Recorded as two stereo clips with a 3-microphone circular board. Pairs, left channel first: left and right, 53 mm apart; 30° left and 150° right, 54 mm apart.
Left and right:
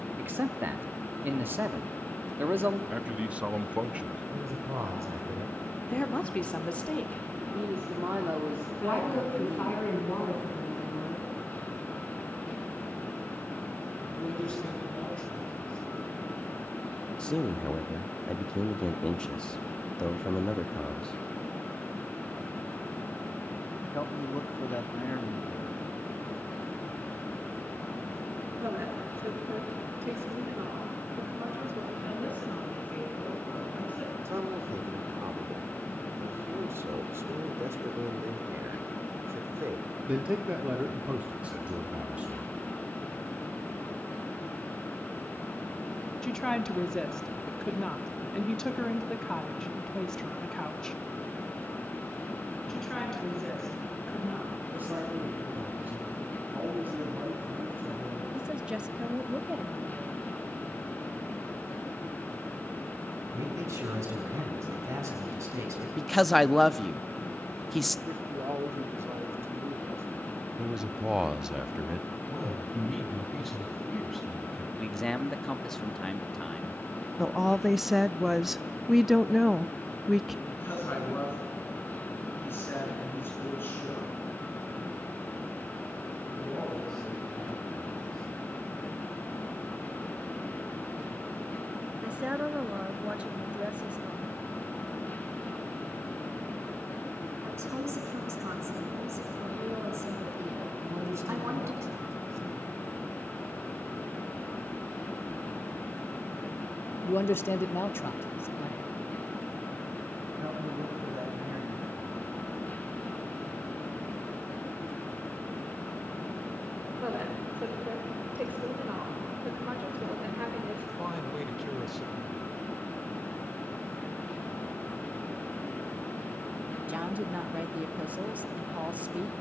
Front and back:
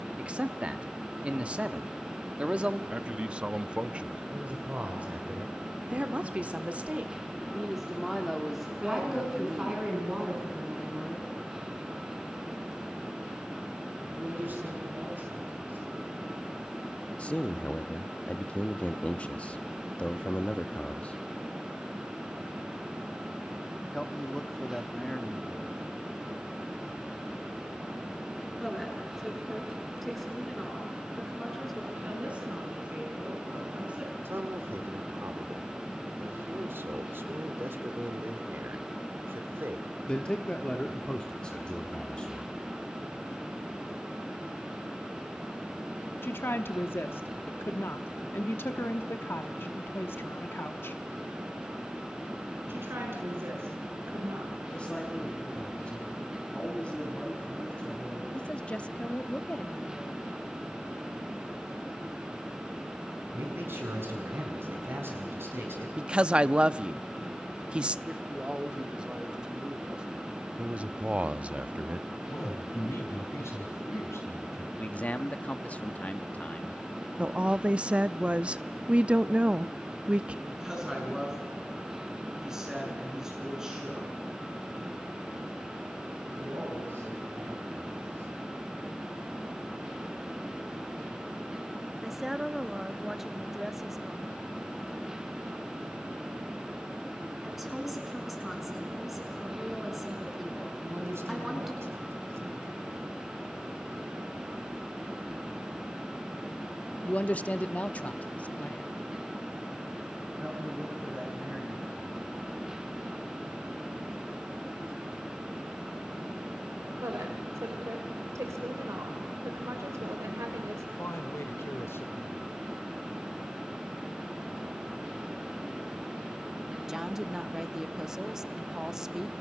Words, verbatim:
Except that, in the seventh, there is a. After these solemn functions, there is a pause after it. There must be some mistake. Venus de Milo was flat go through fire and water for me. Soon, however, I became again anxious, though from another cause. Help me look for that iron board. Well, that took takes a minute off. The commercials will become this song is faithful. Some will think it improbable. But few souls still desperately in their hair should think. Then take that letter and post it, said George Vavasor. She tried to resist, but could not, and he took her into the cottage and placed her on a couch. She tried to resist, but could not. Just like me, always in the right place for her. He says Jessica won't look at him anymore. We picture as independent and fascinating mistakes, but because I love you. He's. If theology desires to move us. There was a pause after it. Oh, you need not be so fierce, Lady. We examined the compass from time to time. Though all they said was, "We don't know. We." C- because I love you, he said, and his voice shook. You always say that. I sat on a log watching the dresses hung. I was homesick for Wisconsin, homesick for real and simple people. I wanted to. You understand it now, Trot, said Diana. Help me look for that iron board. Well then, took quick, takes a minute off. The commercials will and having this fine way to cure a sick man. John did not write the epistles, and Paul's speech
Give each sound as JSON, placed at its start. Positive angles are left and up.
{"t": 0.2, "sound": "a man speaking", "azimuth_deg": -95, "distance_m": 1.3}
{"t": 2.9, "sound": "a man speaking", "azimuth_deg": -110, "distance_m": 0.5}
{"t": 4.3, "sound": "a man speaking", "azimuth_deg": -85, "distance_m": 3.0}
{"t": 5.8, "sound": "a woman speaking", "azimuth_deg": 150, "distance_m": 1.8}
{"t": 7.4, "sound": "a woman speaking", "azimuth_deg": -65, "distance_m": 1.8}
{"t": 8.8, "sound": "a woman speaking", "azimuth_deg": 135, "distance_m": 6.5}
{"t": 14.1, "sound": "a man speaking", "azimuth_deg": 160, "distance_m": 8.5}
{"t": 17.2, "sound": "a man speaking", "azimuth_deg": 45, "distance_m": 0.6}
{"t": 23.9, "sound": "a man speaking", "azimuth_deg": 105, "distance_m": 1.0}
{"t": 28.6, "sound": "a woman speaking", "azimuth_deg": -60, "distance_m": 9.5}
{"t": 32.0, "sound": "a woman speaking", "azimuth_deg": 145, "distance_m": 6.5}
{"t": 34.2, "sound": "a man speaking", "azimuth_deg": -115, "distance_m": 2.0}
{"t": 40.1, "sound": "a man speaking", "azimuth_deg": -35, "distance_m": 1.4}
{"t": 46.2, "sound": "a woman speaking", "azimuth_deg": 15, "distance_m": 1.1}
{"t": 52.7, "sound": "a woman speaking", "azimuth_deg": 170, "distance_m": 7.5}
{"t": 54.7, "sound": "a man speaking", "azimuth_deg": -35, "distance_m": 5.5}
{"t": 58.3, "sound": "a woman speaking", "azimuth_deg": -25, "distance_m": 0.9}
{"t": 63.3, "sound": "a man speaking", "azimuth_deg": -110, "distance_m": 6.5}
{"t": 66.0, "sound": "a woman speaking", "azimuth_deg": 175, "distance_m": 0.5}
{"t": 68.1, "sound": "a man speaking", "azimuth_deg": -80, "distance_m": 1.7}
{"t": 70.6, "sound": "a man speaking", "azimuth_deg": -150, "distance_m": 0.5}
{"t": 72.3, "sound": "a man speaking", "azimuth_deg": 5, "distance_m": 5.0}
{"t": 74.8, "sound": "a man speaking", "azimuth_deg": 20, "distance_m": 0.9}
{"t": 77.2, "sound": "a woman speaking", "azimuth_deg": -170, "distance_m": 0.5}
{"t": 80.5, "sound": "a woman speaking", "azimuth_deg": 135, "distance_m": 8.5}
{"t": 86.4, "sound": "a man speaking", "azimuth_deg": 170, "distance_m": 9.0}
{"t": 92.0, "sound": "a woman speaking", "azimuth_deg": -75, "distance_m": 0.7}
{"t": 97.4, "sound": "a woman speaking", "azimuth_deg": -60, "distance_m": 5.5}
{"t": 100.8, "sound": "a man speaking", "azimuth_deg": -115, "distance_m": 5.5}
{"t": 107.0, "sound": "a man speaking", "azimuth_deg": 80, "distance_m": 0.7}
{"t": 110.4, "sound": "a man speaking", "azimuth_deg": -90, "distance_m": 9.5}
{"t": 117.0, "sound": "a woman speaking", "azimuth_deg": -140, "distance_m": 3.0}
{"t": 121.0, "sound": "a woman speaking", "azimuth_deg": 0, "distance_m": 2.0}
{"t": 126.9, "sound": "a woman speaking", "azimuth_deg": -80, "distance_m": 0.8}